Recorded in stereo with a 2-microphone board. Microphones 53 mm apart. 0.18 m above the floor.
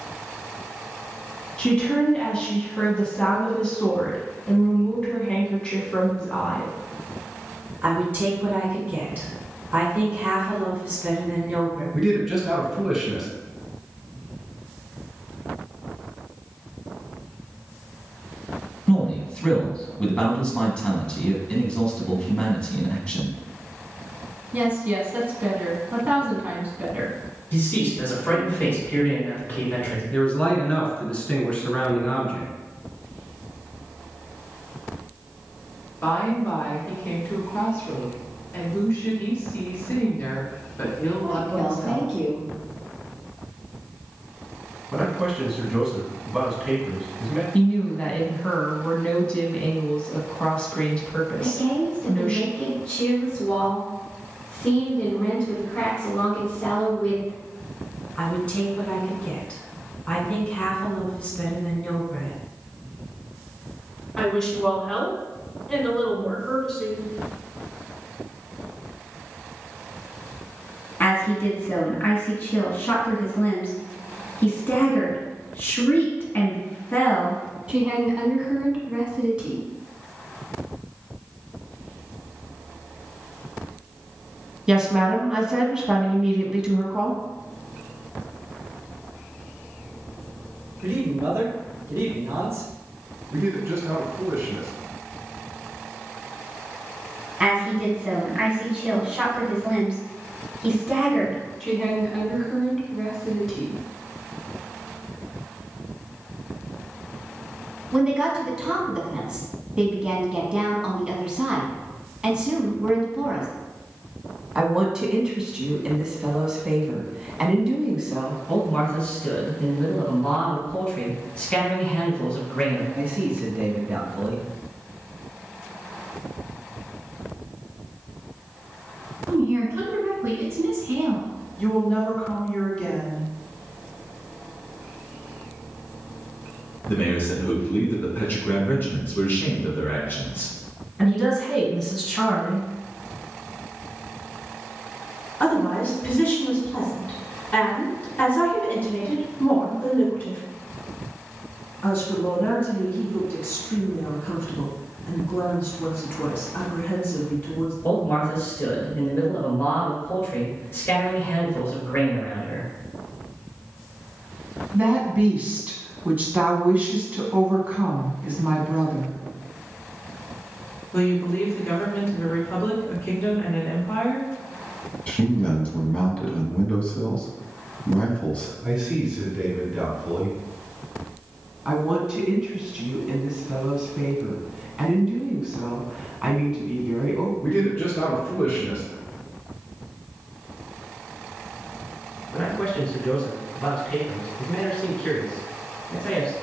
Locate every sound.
1.6 s a woman speaking: 20° left (ahead or behind), 1.2 m
7.8 s a woman speaking: 35° right (ahead or behind), 1.8 m
11.9 s a man speaking: 5° right (ahead or behind), 1.7 m
18.9 s a man speaking: 20° left (ahead or behind), 1.0 m
24.5 s a woman speaking: 30° right (ahead or behind), 1.3 m
27.5 s a man speaking: 35° left (ahead or behind), 1.9 m
30.1 s a man speaking: 25° left (ahead or behind), 1.9 m
36.0 s a woman speaking: 45° left (ahead or behind), 1.7 m
41.1 s a woman speaking: 15° right (ahead or behind), 1.3 m
44.9 s a man speaking: 5° right (ahead or behind), 1.8 m
47.5 s a woman speaking: 20° left (ahead or behind), 1.0 m
51.4 s a woman speaking: 30° left (ahead or behind), 1.5 m
58.1 s a woman speaking: 25° left (ahead or behind), 1.6 m
64.2 s a woman speaking: 10° left (ahead or behind), 1.3 m
71.0 s a woman speaking: 40° left (ahead or behind), 1.4 m
77.7 s a woman speaking: 20° right (ahead or behind), 1.1 m
84.7 s a woman speaking: 10° right (ahead or behind), 1.0 m
90.8 s a man speaking: 55° right (ahead or behind), 1.8 m
93.3 s a man speaking: 50° right (ahead or behind), 2.0 m
97.4 s a woman speaking: 20° right (ahead or behind), 1.4 m
101.6 s a woman speaking: 10° left (ahead or behind), 1.1 m
107.9 s a woman speaking: 15° right (ahead or behind), 1.2 m
114.5 s a woman speaking: 10° right (ahead or behind), 1.0 m
118.5 s a man speaking: 20° left (ahead or behind), 1.9 m
122.9 s a man speaking: 30° right (ahead or behind), 1.3 m
129.3 s a woman speaking: 50° right (ahead or behind), 2 m
131.6 s a woman speaking: 25° left (ahead or behind), 1.8 m
136.9 s a man speaking: 40° left (ahead or behind), 1.4 m
141.0 s a woman speaking: 10° left (ahead or behind), 1.7 m
145.4 s a woman speaking: 30° left (ahead or behind), 1.7 m
151.8 s a woman speaking: 40° left (ahead or behind), 1.4 m
157.8 s a man speaking: 50° left (ahead or behind), 2 m
164.7 s a woman speaking: 30° right (ahead or behind), 1.0 m
170.9 s a woman speaking: 50° left (ahead or behind), 2.0 m
175.1 s a man speaking: 25° left (ahead or behind), 1.1 m
178.6 s a man speaking: 10° right (ahead or behind), 1.2 m
181.7 s a woman speaking: 15° right (ahead or behind), 1.6 m
187.4 s a man speaking: 40° left (ahead or behind), 1.7 m
192.3 s a man speaking: 20° left (ahead or behind), 1.4 m